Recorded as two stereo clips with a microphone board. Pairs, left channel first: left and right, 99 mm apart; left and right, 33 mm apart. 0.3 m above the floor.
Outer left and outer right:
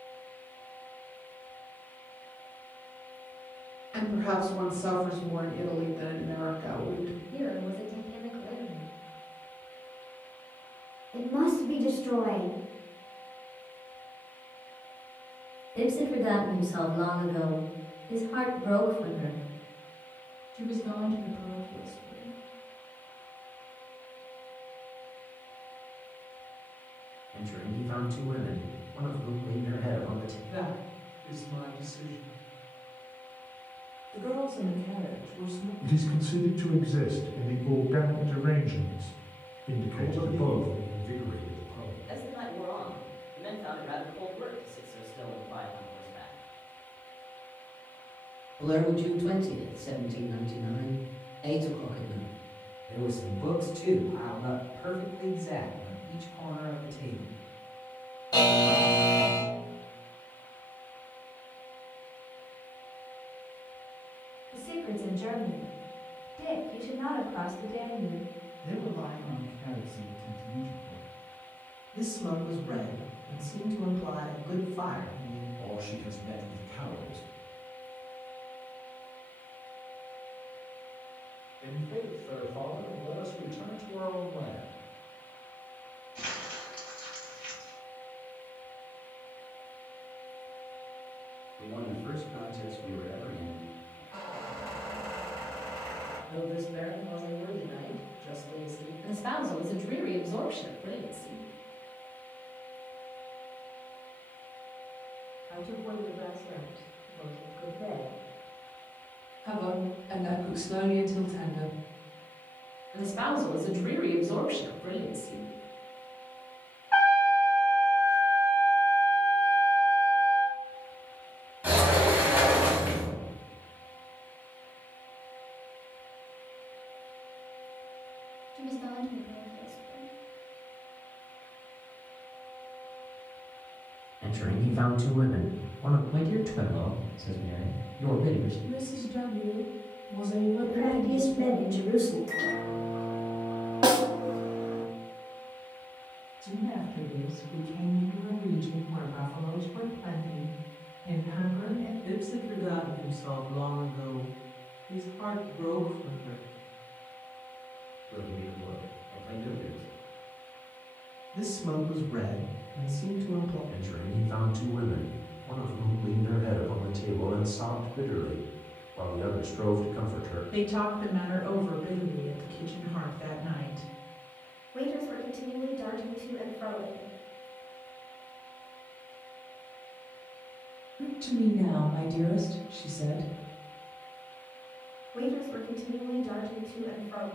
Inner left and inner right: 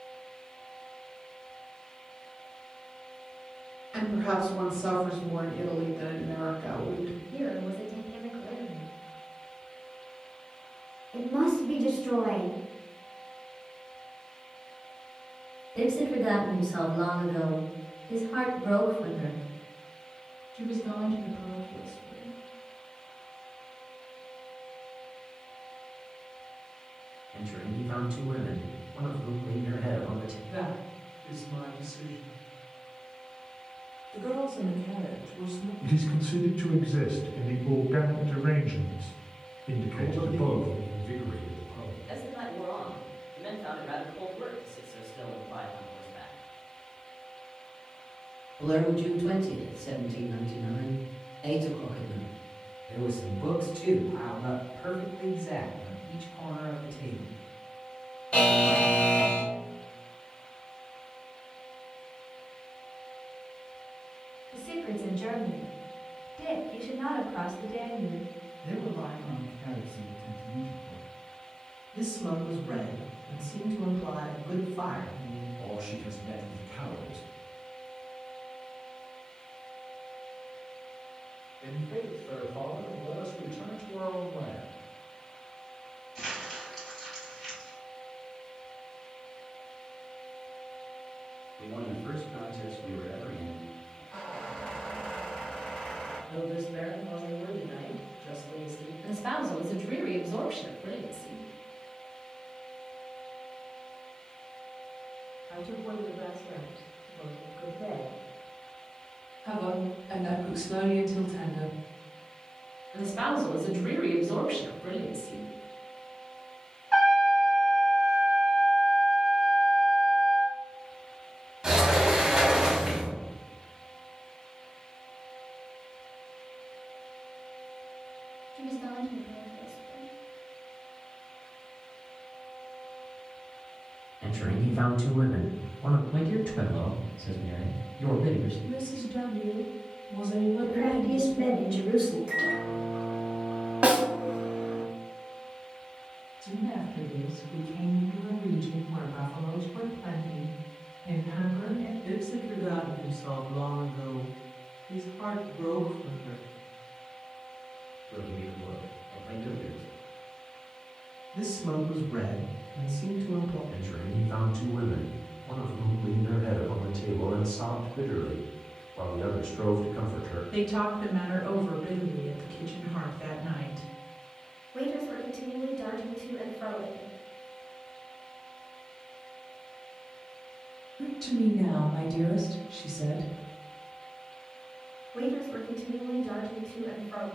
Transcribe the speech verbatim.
And perhaps one suffers more in Italy than in America. We... Here, was it Titanic Island? It must be destroyed. Dix had forgotten himself long ago. His heart broke for her. She was going to the parochial school. Entering, he found two women, one of whom laid her head upon the table. That is my decision. The girls in the carriage were small. It is considered to exist in the organic arrangements indicated above the invigorated pub. As the night wore on, the men found it rather cold work to sit so still and quiet on horseback. Palermo, June twentieth, seventeen ninety-nine, eight o'clock at night. There were some books, too, piled up perfectly exact on each corner of the table. The secrets of Germany. Dick, you should not have crossed the Danube. They were lying on the carriage seat at Newport. This smoke was red and seemed to imply a good fire. Or she has met with cowards. In faith, fair father, let us return to our own land. We won the first contest we were ever in. Though this Baron was a worthy knight, justly asleep. An espousal is a dreary absorption of brilliancy. I took one of the brass lamps, both of good bed. Have on, and that cooked slowly until tender. An espousal is a dreary absorption of brilliancy. She was going to the breakfast. Entering, he found two women. One of my dear Twellow, says Mary, your bidders. Missus W. was a the craftiest men in Jerusalem. Soon after this, we came into a region where buffaloes were plenty, and hunger and Dix had forgotten himself long ago. His heart broke for her. Will he a book, a pint of beer? This smoke was red, and seemed to imply. Entering, he found two women, one of whom leaned her head upon the table and sobbed bitterly, while the other strove to comfort her. They talked the matter over bitterly at the kitchen hearth that night. Waiters were continually darting to and fro. Read to me now, my dearest, she said. Waiters were continually darting to and fro.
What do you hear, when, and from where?
3.9 s a woman speaking: 15° right (ahead or behind), 1.2 m
7.3 s a woman speaking: 10° left (ahead or behind), 1.1 m
11.1 s a woman speaking: 20° left (ahead or behind), 1.0 m
15.8 s a woman speaking: 20° left (ahead or behind), 1.6 m
20.5 s a woman speaking: 30° left (ahead or behind), 1.7 m
27.3 s a man speaking: 20° right (ahead or behind), 1.2 m
30.5 s a woman speaking: 5° left (ahead or behind), 1.2 m
34.1 s a woman speaking: 20° right (ahead or behind), 1.0 m
35.8 s a man speaking: 50° left (ahead or behind), 1.6 m
39.8 s a man speaking: 30° left (ahead or behind), 1.2 m
42.1 s a man speaking: 15° left (ahead or behind), 1.1 m
48.6 s a man speaking: 10° left (ahead or behind), 1.4 m
52.9 s a man speaking: 45° left (ahead or behind), 2.0 m
58.3 s a buzzer: 45° left (ahead or behind), 0.8 m
64.5 s a woman speaking: 40° left (ahead or behind), 1.9 m
68.6 s a man speaking: 50° left (ahead or behind), 1.5 m
71.9 s a man speaking: 5° left (ahead or behind), 1.3 m
75.6 s a man speaking: 15° right (ahead or behind), 1.5 m
81.6 s a man speaking: 35° left (ahead or behind), 1.6 m
86.2 s crumpling: 15° left (ahead or behind), 1.7 m
91.6 s a man speaking: 30° left (ahead or behind), 1.3 m
94.1 s a squeak: 40° left (ahead or behind), 1.4 m
96.3 s a man speaking: 35° right (ahead or behind), 1.5 m
99.0 s a woman speaking: 10° left (ahead or behind), 1.5 m
105.5 s a woman speaking: 10° left (ahead or behind), 1.1 m
109.4 s a woman speaking: 5° right (ahead or behind), 1.0 m
112.9 s a woman speaking: 25° left (ahead or behind), 1.3 m
116.9 s a trumpet: 15° left (ahead or behind), 0.6 m
121.6 s a sliding door: 20° right (ahead or behind), 0.7 m
128.6 s a woman speaking: 5° right (ahead or behind), 0.9 m
134.2 s a man speaking: 20° left (ahead or behind), 1.4 m
136.1 s a man speaking: 40° left (ahead or behind), 1.8 m
138.7 s a woman speaking: 60° left (ahead or behind), 1.9 m
140.6 s a woman speaking: 35° left (ahead or behind), 1.8 m
142.3 s a microwave: 30° right (ahead or behind), 0.8 m
143.8 s a snare drum: 50° right (ahead or behind), 0.5 m
146.4 s a woman speaking: 15° left (ahead or behind), 1.8 m
152.0 s a woman speaking: 20° left (ahead or behind), 0.9 m
158.1 s a man speaking: 25° left (ahead or behind), 0.9 m
161.3 s a man speaking: 35° left (ahead or behind), 1.6 m
163.7 s a man speaking: 20° left (ahead or behind), 1.1 m
170.5 s a woman speaking: 15° left (ahead or behind), 1.0 m
174.7 s a woman speaking: 10° left (ahead or behind), 1.0 m
181.0 s a woman speaking: 10° left (ahead or behind), 1.2 m
185.1 s a woman speaking: 20° left (ahead or behind), 1.1 m